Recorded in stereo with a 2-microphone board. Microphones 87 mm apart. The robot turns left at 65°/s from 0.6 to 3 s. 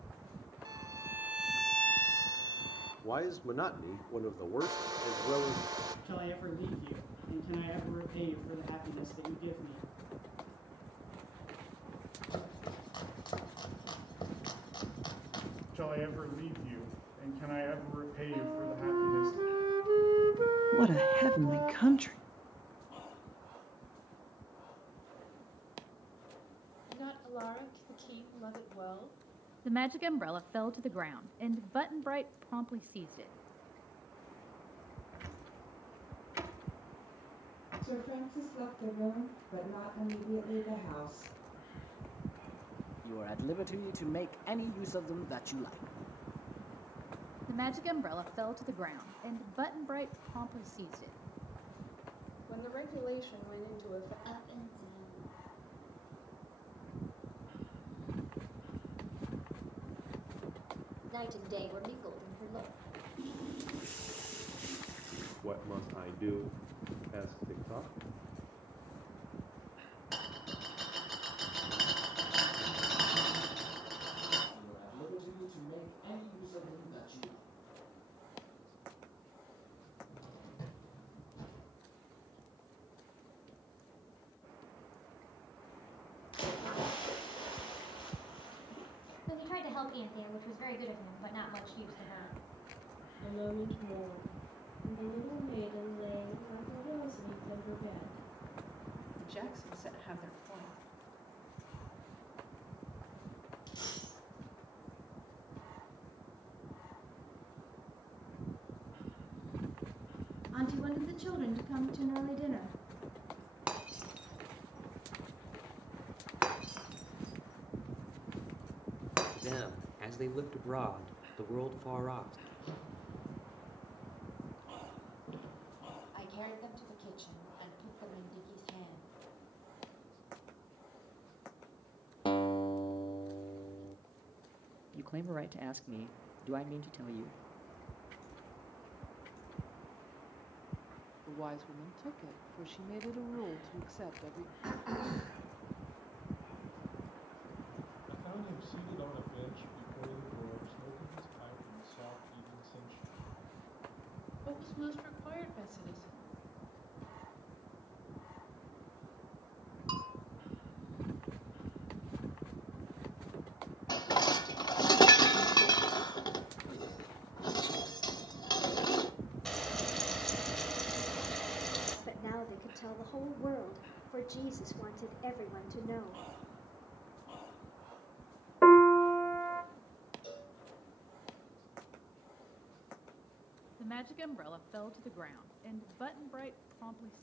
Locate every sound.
0.7 s a violin: 120° right, 0.7 m; by 2.9 s 90° left, 0.7 m
3.0 s a man speaking: 40° left (ahead or behind), 1.1 m
4.6 s a hair dryer: 50° right (ahead or behind), 1.5 m
6.0 s a man speaking: 75° left (ahead or behind), 7 m
12.3 s chopping: 65° left (ahead or behind), 1.8 m
15.7 s a man speaking: 10° right (ahead or behind), 3.5 m
18.3 s a flute: 70° right (ahead or behind), 1.4 m
20.7 s a woman speaking: 10° left (ahead or behind), 0.6 m
26.9 s a woman speaking: 55° left (ahead or behind), 2.5 m
29.6 s a woman speaking: 20° right (ahead or behind), 0.6 m
35.1 s a cupboard door: 35° right (ahead or behind), 1.1 m
37.8 s a woman speaking: 80° left, 8.5 m
43.0 s a man speaking: 30° left (ahead or behind), 0.7 m
47.5 s a woman speaking: 40° right (ahead or behind), 0.9 m
52.5 s a woman speaking: 50° left (ahead or behind), 2.5 m
54.2 s a woman speaking: 75° left (ahead or behind), 8.5 m
61.1 s a woman speaking: 55° right (ahead or behind), 2 m
63.2 s a running tap: 20° left (ahead or behind), 6 m
65.4 s a man speaking: 25° right (ahead or behind), 1.3 m
70.1 s a rattle: centre (ahead or behind), 5 m
74.5 s a man speaking: 60° left (ahead or behind), 7 m
79.7 s a cupboard door: 40° left (ahead or behind), 8 m
86.3 s a splash: 80° left, 7.5 m
89.3 s a woman speaking: 50° left (ahead or behind), 4 m
93.2 s a woman speaking: 85° left, 10 m
99.2 s a woman speaking: centre (ahead or behind), 4 m
103.7 s a dropped coin: 55° left (ahead or behind), 4 m
110.5 s a woman speaking: centre (ahead or behind), 6 m
113.7 s breaking glass: 10° right (ahead or behind), 2.0 m
119.3 s a man speaking: 5° left (ahead or behind), 2 m
122.5 s a drawer: 90° left, 6 m
126.1 s a woman speaking: 70° left (ahead or behind), 3.5 m
132.2 s a guitar: 70° left (ahead or behind), 0.6 m
134.9 s a man speaking: 20° right (ahead or behind), 0.8 m
141.3 s a woman speaking: 5° right (ahead or behind), 0.9 m
144.6 s throat clearing: 5° right (ahead or behind), 5 m
148.1 s a man speaking: 70° left (ahead or behind), 3 m
154.4 s a woman speaking: 5° left (ahead or behind), 3.5 m
159.9 s a bell: 70° right (ahead or behind), 2.5 m
163.9 s dishes clattering: 50° left (ahead or behind), 0.8 m
169.4 s frying: 5° left (ahead or behind), 2.5 m
172.1 s a woman speaking: 40° left (ahead or behind), 1.9 m
178.6 s a piano: 20° left (ahead or behind), 0.8 m
180.2 s a cowbell: 80° left, 3 m
183.8 s a woman speaking: 15° left (ahead or behind), 0.9 m